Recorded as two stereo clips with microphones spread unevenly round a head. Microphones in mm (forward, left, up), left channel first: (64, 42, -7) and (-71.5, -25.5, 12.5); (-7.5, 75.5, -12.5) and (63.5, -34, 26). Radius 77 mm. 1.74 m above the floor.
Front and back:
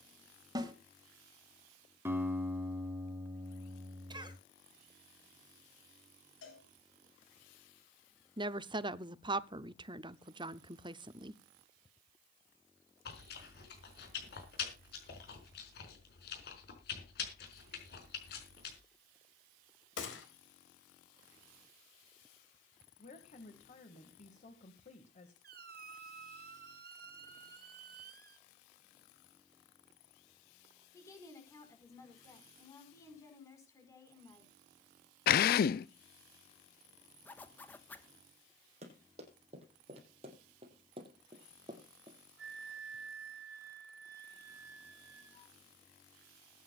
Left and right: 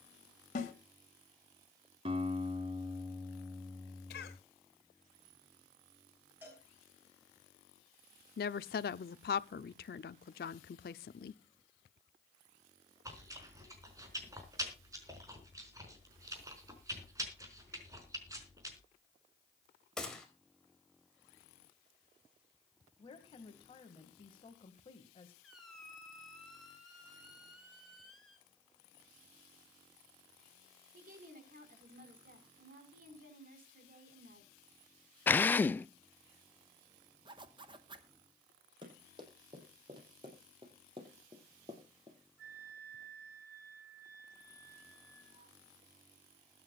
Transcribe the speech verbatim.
Never said I was a pauper, returned Uncle John complacently. Where can retirement be so complete as... He gave me an account of his mother's death, and how he and Jenny nursed her day and night.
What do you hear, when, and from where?
0.6 s a snare drum: 160° left, 2.0 m
2.0 s a guitar: 85° right, 2.5 m
4.1 s a cough: 145° left, 1.9 m
6.4 s a cowbell: 20° left, 9.5 m
8.4 s a woman speaking: 145° left, 0.7 m
13.1 s chewing: straight ahead, 4.5 m
20.0 s a gunshot: 30° left, 4 m
23.0 s a woman speaking: 70° left, 2 m
25.4 s a squeak: 140° right, 3.5 m
30.9 s a woman speaking: 45° right, 5 m
35.3 s a drill: 35° left, 0.5 m
37.2 s a zipper: 55° right, 1.1 m
38.8 s running footsteps: 110° right, 5 m; by 42.2 s 100° right, 2.5 m
42.4 s a flute: 130° right, 6 m